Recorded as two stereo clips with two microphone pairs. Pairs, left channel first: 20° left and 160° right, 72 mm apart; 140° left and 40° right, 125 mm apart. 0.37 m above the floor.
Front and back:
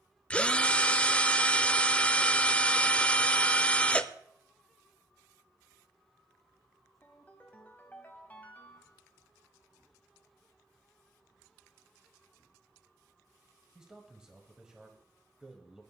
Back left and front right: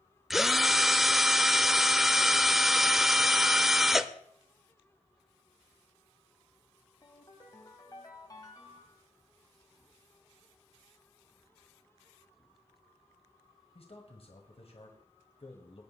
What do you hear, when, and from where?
0.3 s a drill: 45° left, 0.5 m
7.0 s a ringtone: 85° left, 1.4 m
13.8 s a man speaking: 120° left, 1.5 m